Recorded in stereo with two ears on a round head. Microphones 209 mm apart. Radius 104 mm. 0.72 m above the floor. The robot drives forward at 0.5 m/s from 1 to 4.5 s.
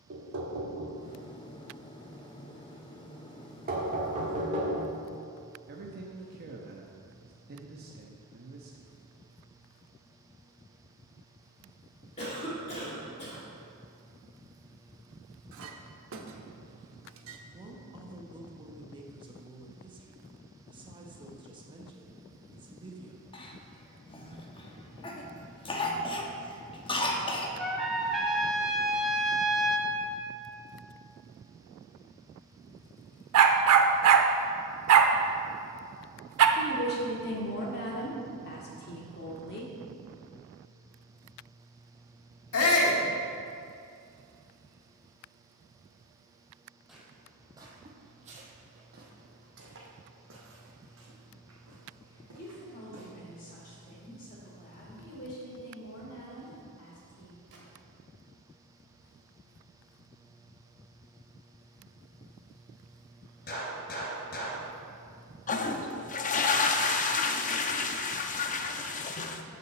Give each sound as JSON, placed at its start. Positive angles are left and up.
{"t": 0.1, "sound": "knocking", "side_deg": -55, "distance_m": 1.0}
{"t": 5.7, "sound": "a man speaking", "side_deg": -45, "distance_m": 0.8}
{"t": 12.2, "sound": "a cough", "side_deg": 30, "distance_m": 2.0}
{"t": 15.5, "sound": "a clink", "side_deg": -60, "distance_m": 0.9}
{"t": 17.5, "sound": "a woman speaking", "side_deg": -20, "distance_m": 1.0}
{"t": 23.3, "sound": "a cough", "side_deg": 25, "distance_m": 0.9}
{"t": 27.6, "sound": "a trumpet", "side_deg": 0, "distance_m": 1.0}
{"t": 33.3, "sound": "a dog barking", "side_deg": -70, "distance_m": 0.7}
{"t": 36.6, "sound": "a woman speaking", "side_deg": 45, "distance_m": 1.7}
{"t": 42.5, "sound": "a shout", "side_deg": 70, "distance_m": 1.5}
{"t": 46.9, "sound": "footsteps", "side_deg": 0, "distance_m": 1.3}
{"t": 52.4, "sound": "a woman speaking", "side_deg": 30, "distance_m": 2.0}
{"t": 55.0, "sound": "a woman speaking", "side_deg": 65, "distance_m": 3.0}
{"t": 57.5, "sound": "a gunshot", "side_deg": -70, "distance_m": 2.5}
{"t": 63.5, "sound": "a gunshot", "side_deg": 45, "distance_m": 2.5}
{"t": 65.5, "sound": "a toilet flushing", "side_deg": 35, "distance_m": 0.5}